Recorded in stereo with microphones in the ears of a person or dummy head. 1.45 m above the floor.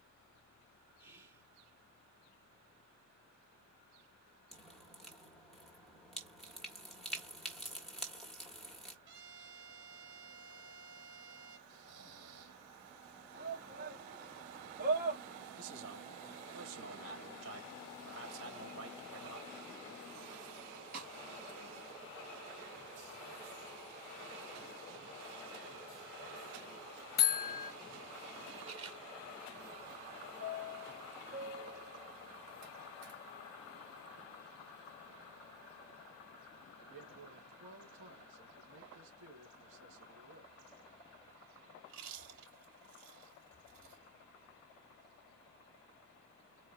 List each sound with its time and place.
1.0 s whispering: 10° right (ahead or behind), 1.9 m
4.5 s dripping: 5° left (ahead or behind), 1.4 m
9.1 s a trumpet: 55° right (ahead or behind), 3 m
11.7 s snoring: 70° right (ahead or behind), 3 m
13.3 s a shout: 45° right (ahead or behind), 2.5 m
15.6 s a man speaking: 70° right (ahead or behind), 2.5 m
20.9 s a snare drum: 40° right (ahead or behind), 3.5 m
27.2 s a buzzer: 50° left (ahead or behind), 0.7 m
28.7 s a camera shutter: 35° right (ahead or behind), 2.5 m
30.4 s a chime: 55° right (ahead or behind), 3 m
36.9 s a man speaking: 70° right (ahead or behind), 1.9 m
41.8 s chewing: 45° right (ahead or behind), 3.5 m